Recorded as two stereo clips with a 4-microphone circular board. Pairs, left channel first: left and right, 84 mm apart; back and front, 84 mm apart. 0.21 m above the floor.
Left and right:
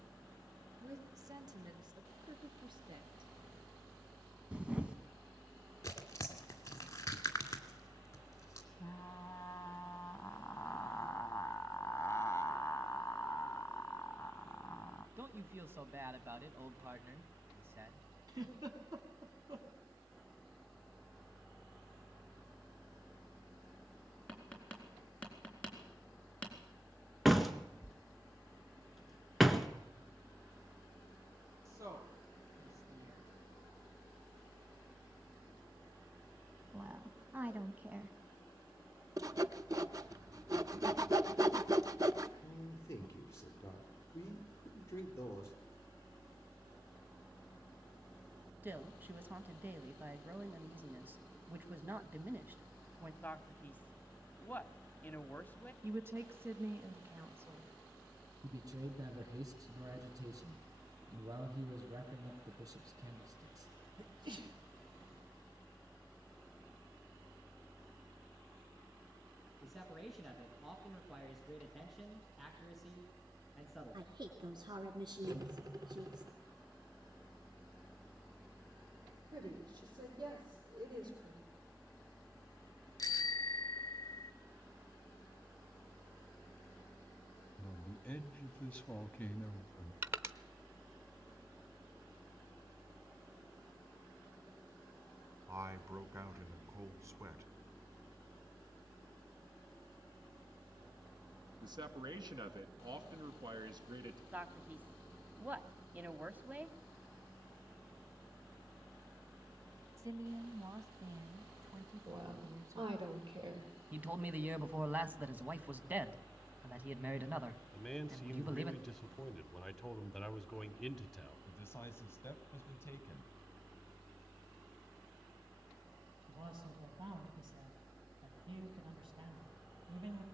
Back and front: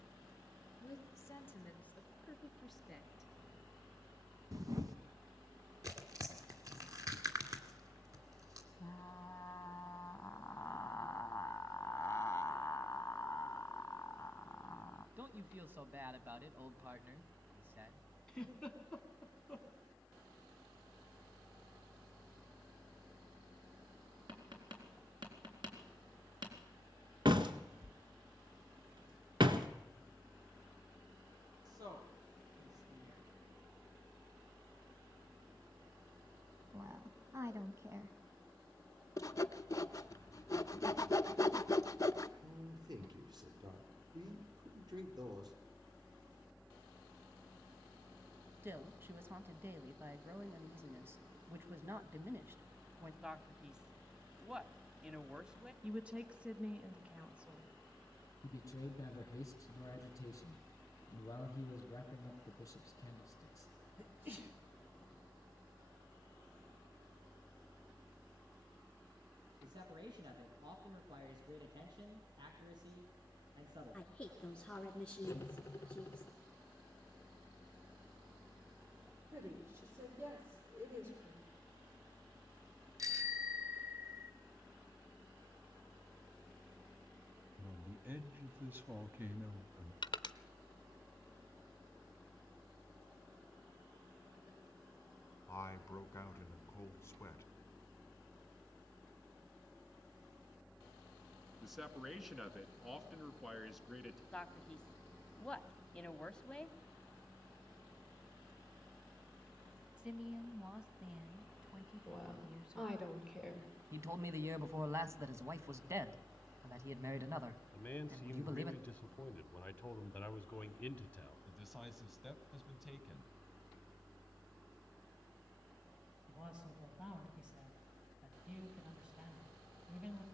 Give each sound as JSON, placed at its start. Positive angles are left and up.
{"t": 0.8, "sound": "a woman speaking", "azimuth_deg": -135, "distance_m": 2.5}
{"t": 4.5, "sound": "a camera shutter", "azimuth_deg": -20, "distance_m": 1.1}
{"t": 5.8, "sound": "tearing paper", "azimuth_deg": 45, "distance_m": 2.5}
{"t": 8.8, "sound": "frying", "azimuth_deg": 135, "distance_m": 0.9}
{"t": 15.2, "sound": "a man speaking", "azimuth_deg": -50, "distance_m": 1.2}
{"t": 18.3, "sound": "a giggle", "azimuth_deg": -100, "distance_m": 2.5}
{"t": 24.3, "sound": "tapping", "azimuth_deg": 15, "distance_m": 4.0}
{"t": 27.2, "sound": "a door slam", "azimuth_deg": 0, "distance_m": 1.6}
{"t": 31.6, "sound": "a woman speaking", "azimuth_deg": -40, "distance_m": 5.5}
{"t": 36.7, "sound": "a woman speaking", "azimuth_deg": -35, "distance_m": 1.2}
{"t": 39.2, "sound": "sawing", "azimuth_deg": -130, "distance_m": 0.9}
{"t": 42.4, "sound": "a man speaking", "azimuth_deg": 35, "distance_m": 4.5}
{"t": 48.6, "sound": "a woman speaking", "azimuth_deg": -40, "distance_m": 1.5}
{"t": 53.2, "sound": "a man speaking", "azimuth_deg": 65, "distance_m": 1.0}
{"t": 55.8, "sound": "a woman speaking", "azimuth_deg": -65, "distance_m": 1.7}
{"t": 58.4, "sound": "a man speaking", "azimuth_deg": -130, "distance_m": 3.0}
{"t": 64.0, "sound": "a sneeze", "azimuth_deg": -65, "distance_m": 5.0}
{"t": 69.6, "sound": "a man speaking", "azimuth_deg": 0, "distance_m": 2.5}
{"t": 73.9, "sound": "a woman speaking", "azimuth_deg": -105, "distance_m": 2.5}
{"t": 75.2, "sound": "cutlery clinking", "azimuth_deg": -125, "distance_m": 1.7}
{"t": 79.3, "sound": "a woman speaking", "azimuth_deg": -55, "distance_m": 9.0}
{"t": 83.0, "sound": "a bicycle bell", "azimuth_deg": 45, "distance_m": 2.5}
{"t": 87.6, "sound": "a man speaking", "azimuth_deg": 35, "distance_m": 1.1}
{"t": 90.0, "sound": "crushing", "azimuth_deg": -150, "distance_m": 1.0}
{"t": 95.5, "sound": "a man speaking", "azimuth_deg": -130, "distance_m": 1.7}
{"t": 101.6, "sound": "a man speaking", "azimuth_deg": -85, "distance_m": 1.9}
{"t": 104.3, "sound": "a man speaking", "azimuth_deg": -120, "distance_m": 1.2}
{"t": 110.0, "sound": "a woman speaking", "azimuth_deg": -70, "distance_m": 1.7}
{"t": 112.0, "sound": "a woman speaking", "azimuth_deg": -80, "distance_m": 5.0}
{"t": 113.9, "sound": "a man speaking", "azimuth_deg": -35, "distance_m": 1.4}
{"t": 117.7, "sound": "a man speaking", "azimuth_deg": 170, "distance_m": 0.9}
{"t": 121.5, "sound": "a man speaking", "azimuth_deg": 85, "distance_m": 1.6}
{"t": 126.3, "sound": "a man speaking", "azimuth_deg": -75, "distance_m": 6.0}